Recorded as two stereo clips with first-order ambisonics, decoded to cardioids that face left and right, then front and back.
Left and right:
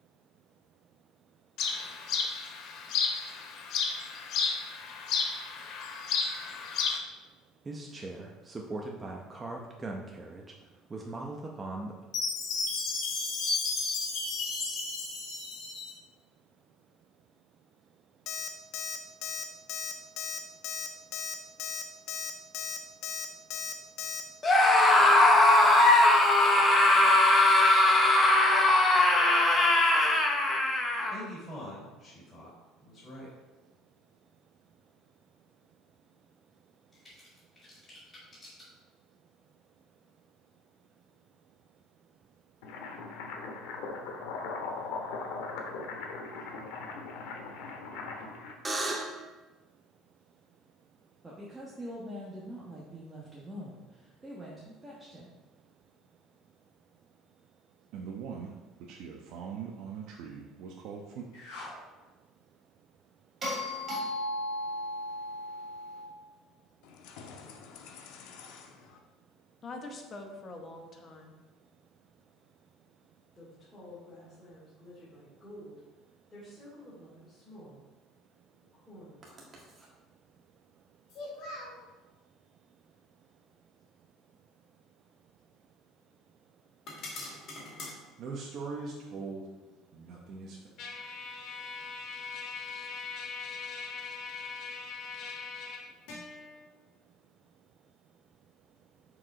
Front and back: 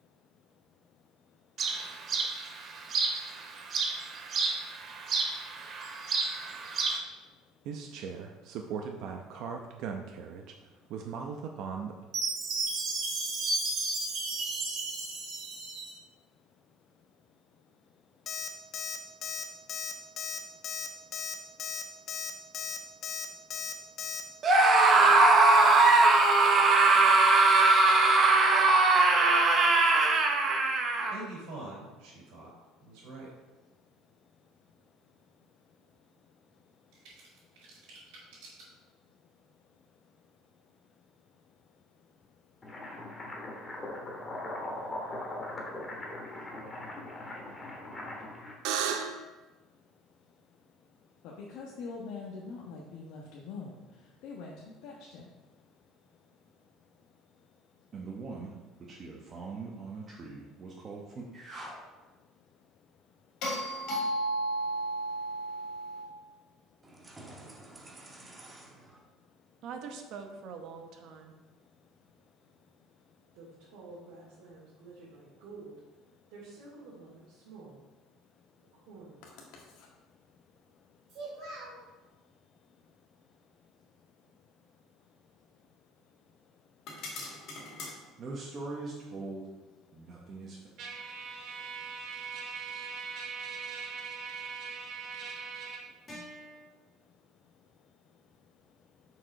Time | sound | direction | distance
1.6 | a bird | 125° left | 0.9 m
7.7 | a man speaking | 165° right | 0.5 m
12.1 | a chime | 130° left | 1.5 m
18.3 | an alarm clock | 55° left | 0.6 m
24.4 | a scream | 145° left | 1.0 m
31.1 | a man speaking | 160° left | 3.5 m
36.9 | a crack | 160° left | 3.5 m
42.6 | boiling | 75° left | 1.1 m
48.6 | a buzzer | 170° right | 0.6 m
51.2 | a woman speaking | 10° right | 1.0 m
57.9 | a man speaking | 115° right | 0.7 m
61.3 | a whoosh | 100° left | 4 m
63.4 | a doorbell | 25° right | 2.5 m
66.8 | keys jangling | 100° left | 0.9 m
69.6 | a woman speaking | 150° left | 0.9 m
73.3 | a woman speaking | 165° left | 2.5 m
79.2 | writing | 20° right | 1.5 m
81.1 | a child speaking | 135° left | 2.5 m
86.9 | a pop | 40° left | 2 m
88.2 | a man speaking | 125° right | 0.9 m
90.8 | a trumpet | 135° left | 1.2 m
96.1 | a guitar | 80° left | 2.5 m